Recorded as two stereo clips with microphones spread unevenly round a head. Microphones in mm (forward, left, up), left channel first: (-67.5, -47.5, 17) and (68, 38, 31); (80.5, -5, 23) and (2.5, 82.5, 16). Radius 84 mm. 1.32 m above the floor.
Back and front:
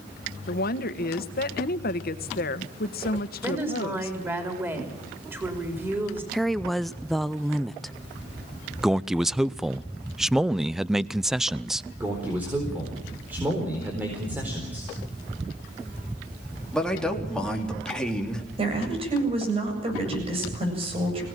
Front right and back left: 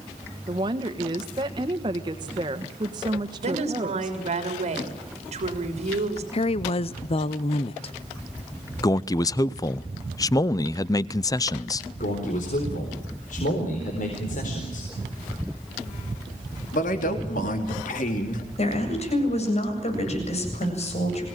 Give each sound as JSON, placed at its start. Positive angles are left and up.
{"t": 0.5, "sound": "a woman speaking", "azimuth_deg": -170, "distance_m": 1.5}
{"t": 3.4, "sound": "a woman speaking", "azimuth_deg": 110, "distance_m": 4.0}
{"t": 6.3, "sound": "a woman speaking", "azimuth_deg": -65, "distance_m": 0.6}
{"t": 8.8, "sound": "a man speaking", "azimuth_deg": -65, "distance_m": 0.5}
{"t": 12.0, "sound": "a man speaking", "azimuth_deg": -50, "distance_m": 4.0}
{"t": 16.7, "sound": "a man speaking", "azimuth_deg": -65, "distance_m": 3.5}
{"t": 18.6, "sound": "a woman speaking", "azimuth_deg": -25, "distance_m": 8.0}